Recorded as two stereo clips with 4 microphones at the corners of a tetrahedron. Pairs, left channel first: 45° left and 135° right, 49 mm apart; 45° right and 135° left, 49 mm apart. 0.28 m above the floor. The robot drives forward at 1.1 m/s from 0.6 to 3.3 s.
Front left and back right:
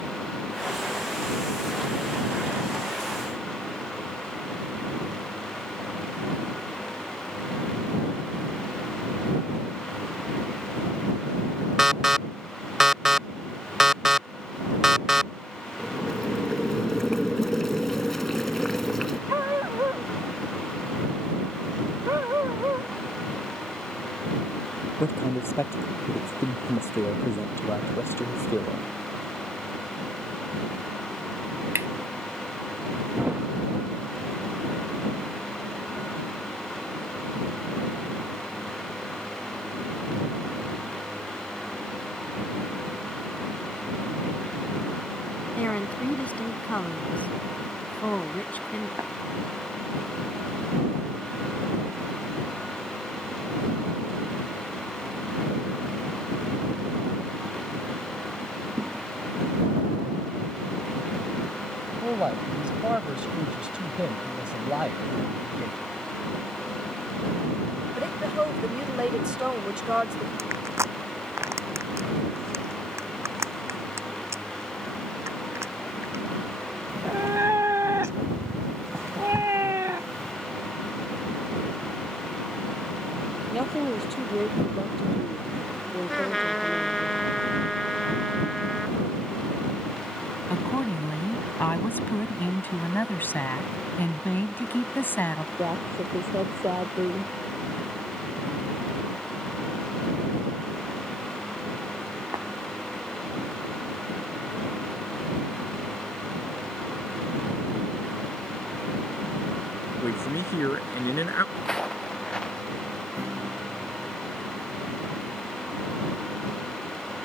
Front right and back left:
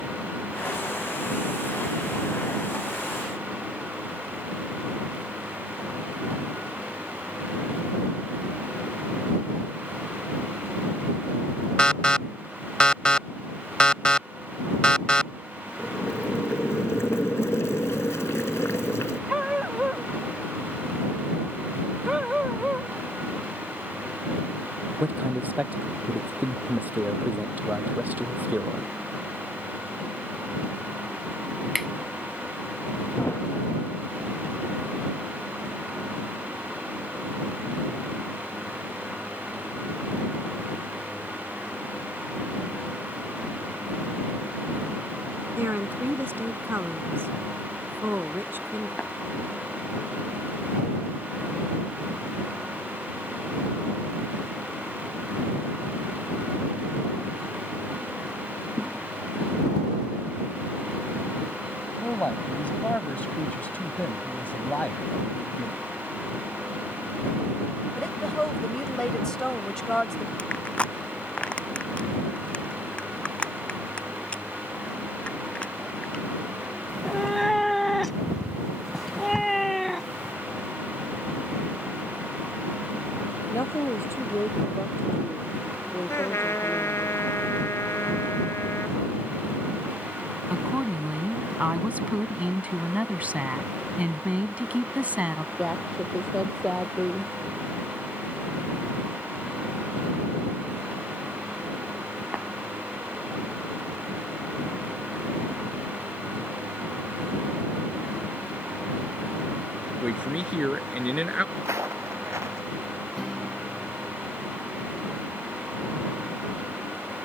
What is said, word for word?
What kind of spectacle would its thin hemisphere present to our terrestrial spheroid? They are in three distinct colors, full, rich, crimson. Like these barbarous creatures too thin for this life. But if behold the mutilated stone which guards the nothing is too great for Doctor Who. Accordingly, I was put into another sack and made to keep the saddle. Jack shook his head sadly. Wait for me here and in and out.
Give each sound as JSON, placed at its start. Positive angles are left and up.
{"t": 11.8, "sound": "an alarm", "azimuth_deg": -65}
{"t": 15.8, "sound": "boiling", "azimuth_deg": -35}
{"t": 19.3, "sound": "a dog barking", "azimuth_deg": -155}
{"t": 25.0, "sound": "a man speaking", "azimuth_deg": 80}
{"t": 31.8, "sound": "cutlery clinking", "azimuth_deg": -135}
{"t": 33.2, "sound": "a thud", "azimuth_deg": -80}
{"t": 45.6, "sound": "a woman speaking", "azimuth_deg": 100}
{"t": 49.0, "sound": "tapping", "azimuth_deg": -105}
{"t": 58.8, "sound": "a thud", "azimuth_deg": -160}
{"t": 62.0, "sound": "a man speaking", "azimuth_deg": -80}
{"t": 68.0, "sound": "a woman speaking", "azimuth_deg": -95}
{"t": 70.4, "sound": "crushing", "azimuth_deg": -110}
{"t": 76.9, "sound": "a cat meowing", "azimuth_deg": -135}
{"t": 83.5, "sound": "a woman speaking", "azimuth_deg": -40}
{"t": 86.1, "sound": "a trumpet", "azimuth_deg": -40}
{"t": 90.5, "sound": "a woman speaking", "azimuth_deg": 85}
{"t": 95.5, "sound": "a woman speaking", "azimuth_deg": -155}
{"t": 102.3, "sound": "tapping", "azimuth_deg": -150}
{"t": 110.0, "sound": "a man speaking", "azimuth_deg": 70}
{"t": 111.5, "sound": "footsteps", "azimuth_deg": 125}
{"t": 113.2, "sound": "a guitar", "azimuth_deg": -135}